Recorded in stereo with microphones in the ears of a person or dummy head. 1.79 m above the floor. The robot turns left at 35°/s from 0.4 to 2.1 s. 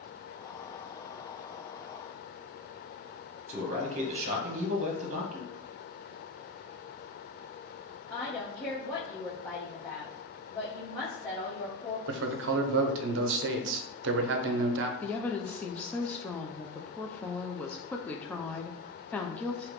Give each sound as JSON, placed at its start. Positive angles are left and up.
{"t": 3.5, "sound": "a man speaking", "side_deg": -40, "distance_m": 1.2}
{"t": 8.1, "sound": "a woman speaking", "side_deg": 15, "distance_m": 1.0}
{"t": 12.1, "sound": "a man speaking", "side_deg": -65, "distance_m": 0.6}
{"t": 15.0, "sound": "a woman speaking", "side_deg": 10, "distance_m": 0.6}